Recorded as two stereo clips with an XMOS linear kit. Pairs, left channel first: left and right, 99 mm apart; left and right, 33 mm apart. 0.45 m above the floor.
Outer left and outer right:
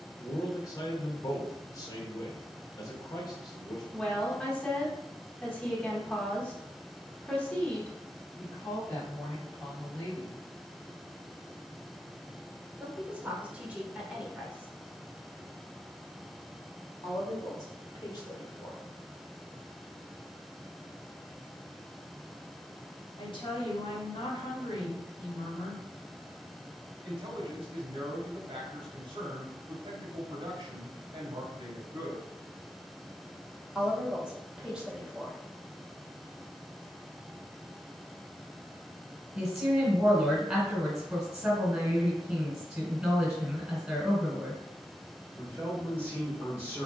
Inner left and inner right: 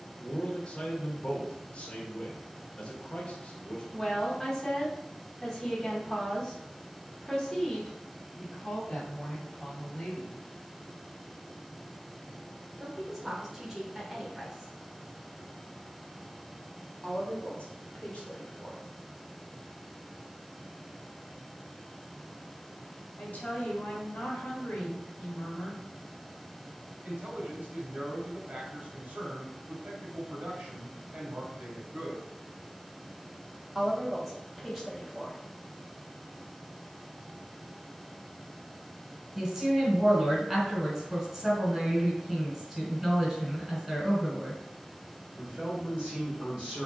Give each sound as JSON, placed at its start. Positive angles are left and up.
{"t": 0.2, "sound": "a man speaking", "side_deg": 35, "distance_m": 0.9}
{"t": 3.9, "sound": "a woman speaking", "side_deg": 15, "distance_m": 0.9}
{"t": 8.4, "sound": "a woman speaking", "side_deg": 20, "distance_m": 1.1}
{"t": 12.8, "sound": "a woman speaking", "side_deg": -15, "distance_m": 1.2}
{"t": 17.0, "sound": "a woman speaking", "side_deg": 45, "distance_m": 1.3}
{"t": 23.2, "sound": "a woman speaking", "side_deg": 55, "distance_m": 1.5}
{"t": 27.0, "sound": "a man speaking", "side_deg": -45, "distance_m": 1.2}
{"t": 33.8, "sound": "a woman speaking", "side_deg": -10, "distance_m": 1.7}
{"t": 39.4, "sound": "a woman speaking", "side_deg": -10, "distance_m": 1.6}
{"t": 45.3, "sound": "a man speaking", "side_deg": -20, "distance_m": 1.8}